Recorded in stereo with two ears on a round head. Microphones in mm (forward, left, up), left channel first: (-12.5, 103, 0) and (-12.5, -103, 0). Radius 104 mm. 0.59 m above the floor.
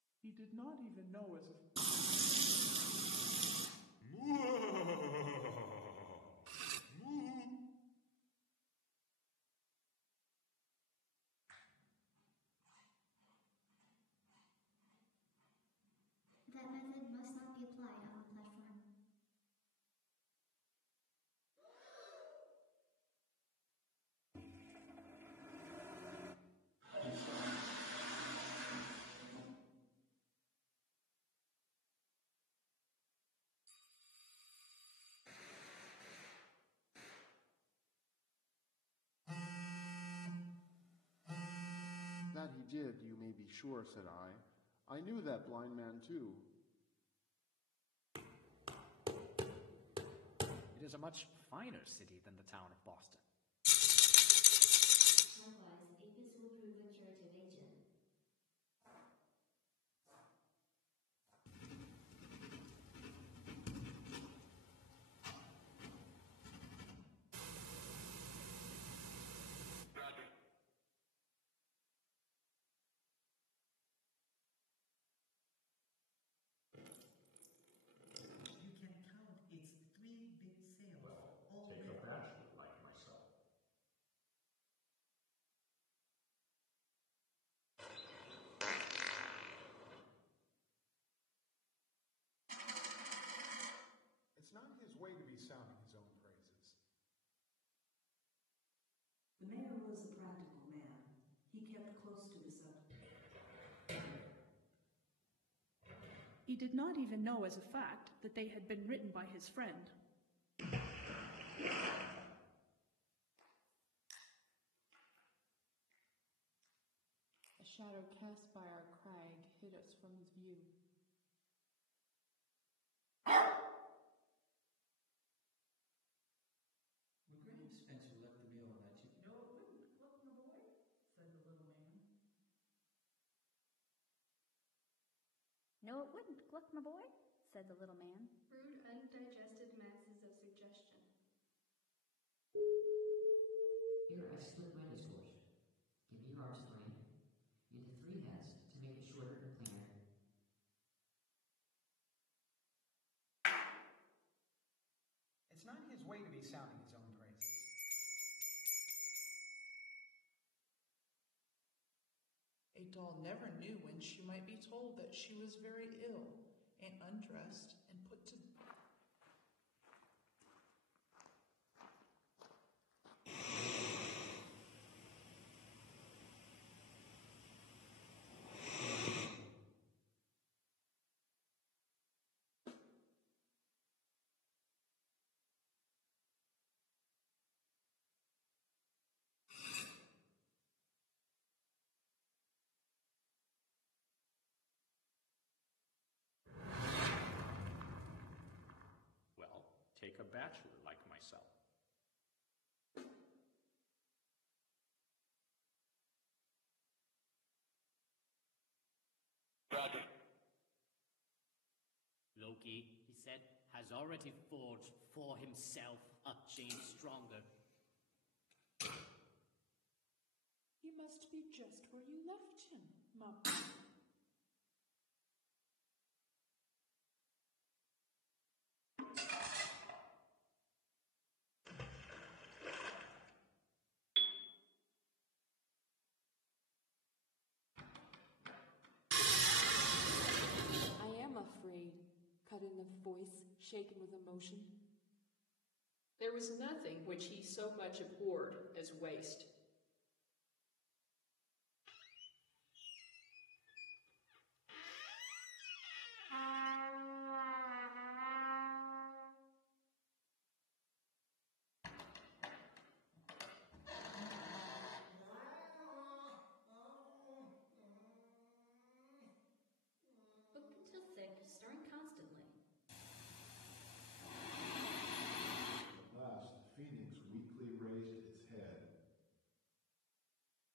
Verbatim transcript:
He did not even know as a... That method must not be applied on the platform. That he did, you may be sure, said I. I knew that blind man, too. It is a much finer city than the town of Boston. Likewise, Apis will prove a curative agent. It's not his way to be sounding his own praises. The mayor was a practical man. He kept close to the subject. He did not even know as a fact that they had been written by his friend. A shadow cast by our crag hid us from his view. When Graham Spencer left the meal on that chicken. No, it wouldn't, wouldn't the boy? Said the little man. No, it wouldn't, Gluck, my boy, said the little man. Rude, undigested masses of suggestion. Here I split my discourse. Can be hard to plan. Into three heads to make it shorter and cleaner. It's not his way to be sounding his own praises. A doll never knew when she might be told that she was very ill, and undressed and put to... Take a bachelor like myself. Roger. Loki, he said, has already forged for himself a chain stronger. He must be just where you left him, Mom. Afraid, cut in the voice, shaken with emotion. There was nothing which he so much abhorred as waste. Stirring constantly. At last, the phoenix weakly raised its head.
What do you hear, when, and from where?
0.2 s a woman speaking: 10° right (ahead or behind), 1.1 m
1.8 s frying: 25° right (ahead or behind), 1.7 m
4.0 s laughter: 50° left (ahead or behind), 1.6 m
6.5 s cutlery clinking: 70° right (ahead or behind), 0.7 m
11.5 s a squeak: 75° right (ahead or behind), 5.5 m
16.5 s a woman speaking: 50° left (ahead or behind), 5.5 m
21.6 s breathing: 5° right (ahead or behind), 5.5 m
24.4 s a microwave: 10° right (ahead or behind), 0.7 m
26.8 s a toilet flushing: 55° right (ahead or behind), 7.5 m
33.7 s a dropped coin: 30° right (ahead or behind), 8 m
35.3 s a gunshot: 5° right (ahead or behind), 2.5 m
39.3 s a phone buzzing: centre (ahead or behind), 3 m
42.3 s a man speaking: 20° left (ahead or behind), 0.7 m
48.1 s knocking: 25° right (ahead or behind), 1.1 m
50.8 s a man speaking: 5° right (ahead or behind), 0.7 m
53.6 s a rattle: 65° left (ahead or behind), 0.7 m
55.4 s a woman speaking: 25° right (ahead or behind), 7 m
58.8 s footsteps: 15° right (ahead or behind), 7.5 m
61.5 s writing: 50° left (ahead or behind), 2.5 m
67.3 s a hiss: 80° right, 0.9 m
70.0 s a man speaking: 50° right (ahead or behind), 1.0 m
76.7 s dripping: 60° right (ahead or behind), 2.0 m
78.6 s a man speaking: 65° left (ahead or behind), 6.5 m
81.0 s a man speaking: 20° right (ahead or behind), 6.5 m
87.8 s a bird: centre (ahead or behind), 2.0 m
92.5 s a dropped coin: 35° right (ahead or behind), 2 m
94.4 s a man speaking: 20° left (ahead or behind), 2 m
99.4 s a woman speaking: 45° right (ahead or behind), 6 m
102.9 s a cupboard door: 30° right (ahead or behind), 3 m
106.5 s a woman speaking: 40° right (ahead or behind), 0.7 m
110.6 s a splash: 35° right (ahead or behind), 2.5 m
113.4 s a crack: 55° right (ahead or behind), 7 m
117.6 s a woman speaking: 20° right (ahead or behind), 0.9 m
123.3 s a dog barking: 35° right (ahead or behind), 1.3 m
127.3 s a man speaking: 40° right (ahead or behind), 5 m
129.2 s a woman speaking: 55° right (ahead or behind), 3.5 m
135.8 s a woman speaking: 10° left (ahead or behind), 0.7 m
138.5 s a woman speaking: 55° right (ahead or behind), 2.5 m
142.6 s an alarm: 75° right (ahead or behind), 8.5 m
144.1 s a man speaking: 80° right, 5 m
149.7 s scissors: 10° right (ahead or behind), 0.8 m
153.4 s a clap: 50° left (ahead or behind), 3.5 m
155.5 s a man speaking: centre (ahead or behind), 3.5 m
157.4 s a bell: 5° right (ahead or behind), 6 m
162.8 s a woman speaking: 30° left (ahead or behind), 1.7 m
168.6 s footsteps: 65° left (ahead or behind), 3.5 m; by 173.2 s 55° left (ahead or behind), 1.5 m
173.3 s snoring: 30° left (ahead or behind), 3 m
179.4 s a microwave: 60° left (ahead or behind), 5.5 m
182.7 s a snare drum: 25° left (ahead or behind), 1.2 m
189.5 s cutlery clinking: 35° left (ahead or behind), 4 m
196.5 s a whoosh: 65° right (ahead or behind), 2 m
199.4 s a man speaking: 45° left (ahead or behind), 1.0 m
203.0 s a snare drum: 45° left (ahead or behind), 1.9 m
209.7 s a man speaking: 25° right (ahead or behind), 0.6 m
212.4 s a man speaking: 35° left (ahead or behind), 0.8 m
216.6 s tape being pulled: 30° left (ahead or behind), 6 m
220.8 s a woman speaking: 30° right (ahead or behind), 1.2 m
223.4 s breaking glass: 40° right (ahead or behind), 6 m
229.0 s crumpling: 45° right (ahead or behind), 2.5 m
231.7 s a splash: centre (ahead or behind), 1.6 m
234.2 s a piano: 45° right (ahead or behind), 1.7 m
237.8 s a squeak: 55° right (ahead or behind), 2.0 m
239.1 s sawing: 50° right (ahead or behind), 1.8 m
241.0 s a woman speaking: 20° left (ahead or behind), 1.1 m
246.2 s a woman speaking: 30° left (ahead or behind), 1.9 m
251.9 s a squeak: 55° left (ahead or behind), 0.7 m
256.3 s a trumpet: 55° right (ahead or behind), 1.2 m
261.8 s a squeak: 15° left (ahead or behind), 2.5 m
265.1 s crying: 25° right (ahead or behind), 7.5 m
270.5 s a woman speaking: 40° right (ahead or behind), 2.5 m
272.9 s breathing: 25° left (ahead or behind), 2.5 m
275.9 s a man speaking: 50° right (ahead or behind), 6.5 m